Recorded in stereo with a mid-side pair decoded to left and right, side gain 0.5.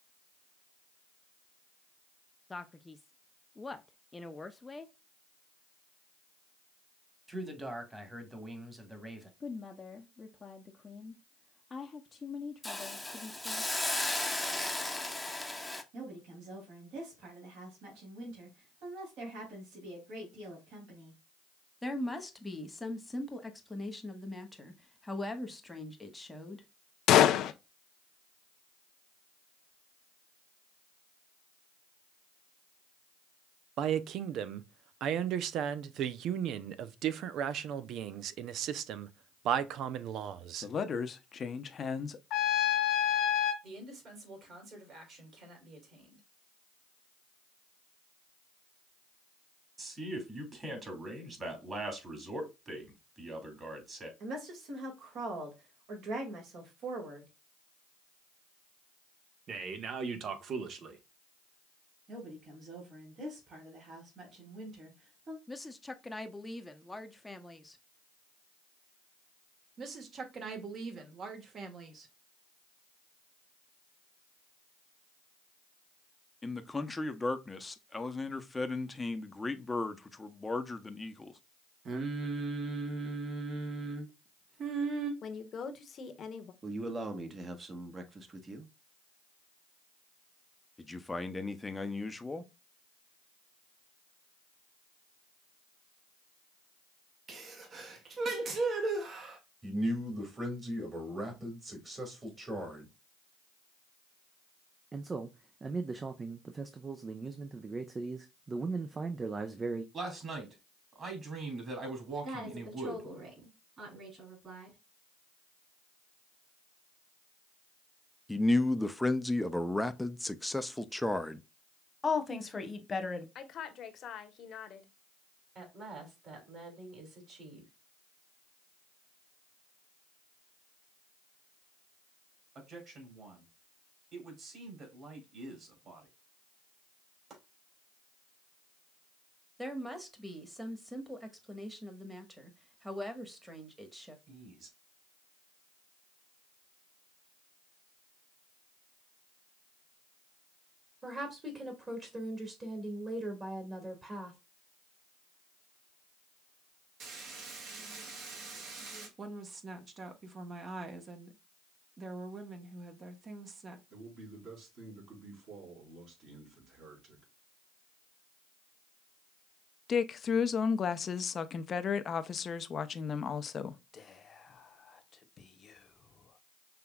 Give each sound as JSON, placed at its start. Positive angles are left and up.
{"t": 2.5, "sound": "a man speaking", "azimuth_deg": 20, "distance_m": 0.5}
{"t": 7.3, "sound": "a man speaking", "azimuth_deg": -15, "distance_m": 1.5}
{"t": 9.4, "sound": "a woman speaking", "azimuth_deg": 30, "distance_m": 0.7}
{"t": 12.6, "sound": "a hiss", "azimuth_deg": 5, "distance_m": 0.9}
{"t": 15.9, "sound": "a woman speaking", "azimuth_deg": -70, "distance_m": 3.0}
{"t": 21.8, "sound": "a woman speaking", "azimuth_deg": 10, "distance_m": 1.3}
{"t": 27.1, "sound": "a gunshot", "azimuth_deg": 65, "distance_m": 0.5}
{"t": 33.8, "sound": "a man speaking", "azimuth_deg": -65, "distance_m": 0.5}
{"t": 40.6, "sound": "a man speaking", "azimuth_deg": 40, "distance_m": 0.8}
{"t": 42.3, "sound": "a trumpet", "azimuth_deg": 70, "distance_m": 1.3}
{"t": 43.6, "sound": "a man speaking", "azimuth_deg": -55, "distance_m": 3.5}
{"t": 49.8, "sound": "a man speaking", "azimuth_deg": -35, "distance_m": 2.5}
{"t": 54.2, "sound": "a woman speaking", "azimuth_deg": -65, "distance_m": 2.0}
{"t": 59.5, "sound": "a man speaking", "azimuth_deg": -55, "distance_m": 1.2}
{"t": 62.1, "sound": "a woman speaking", "azimuth_deg": -40, "distance_m": 3.5}
{"t": 65.5, "sound": "a woman speaking", "azimuth_deg": 10, "distance_m": 0.8}
{"t": 69.8, "sound": "a woman speaking", "azimuth_deg": -45, "distance_m": 1.5}
{"t": 76.4, "sound": "a man speaking", "azimuth_deg": 15, "distance_m": 0.8}
{"t": 81.8, "sound": "singing", "azimuth_deg": -50, "distance_m": 1.2}
{"t": 85.2, "sound": "a woman speaking", "azimuth_deg": 50, "distance_m": 1.0}
{"t": 86.6, "sound": "a man speaking", "azimuth_deg": -35, "distance_m": 1.2}
{"t": 90.8, "sound": "a man speaking", "azimuth_deg": 15, "distance_m": 0.7}
{"t": 97.3, "sound": "a sneeze", "azimuth_deg": -45, "distance_m": 1.3}
{"t": 99.6, "sound": "a man speaking", "azimuth_deg": -35, "distance_m": 2.0}
{"t": 104.9, "sound": "a man speaking", "azimuth_deg": -30, "distance_m": 0.6}
{"t": 109.9, "sound": "a man speaking", "azimuth_deg": -40, "distance_m": 3.0}
{"t": 112.2, "sound": "a woman speaking", "azimuth_deg": -40, "distance_m": 3.5}
{"t": 118.3, "sound": "a man speaking", "azimuth_deg": 5, "distance_m": 0.6}
{"t": 122.0, "sound": "a woman speaking", "azimuth_deg": 25, "distance_m": 1.2}
{"t": 123.3, "sound": "a woman speaking", "azimuth_deg": 55, "distance_m": 1.1}
{"t": 125.5, "sound": "a woman speaking", "azimuth_deg": -50, "distance_m": 3.0}
{"t": 132.6, "sound": "a man speaking", "azimuth_deg": -50, "distance_m": 3.5}
{"t": 137.3, "sound": "chopping", "azimuth_deg": -45, "distance_m": 3.5}
{"t": 139.6, "sound": "a woman speaking", "azimuth_deg": -10, "distance_m": 1.4}
{"t": 144.3, "sound": "a man speaking", "azimuth_deg": -50, "distance_m": 4.0}
{"t": 151.0, "sound": "a woman speaking", "azimuth_deg": -35, "distance_m": 1.9}
{"t": 157.0, "sound": "frying", "azimuth_deg": -65, "distance_m": 2.0}
{"t": 159.2, "sound": "a woman speaking", "azimuth_deg": -40, "distance_m": 1.1}
{"t": 163.9, "sound": "a man speaking", "azimuth_deg": -60, "distance_m": 3.5}
{"t": 169.9, "sound": "a woman speaking", "azimuth_deg": 40, "distance_m": 0.6}
{"t": 173.9, "sound": "whispering", "azimuth_deg": 35, "distance_m": 1.1}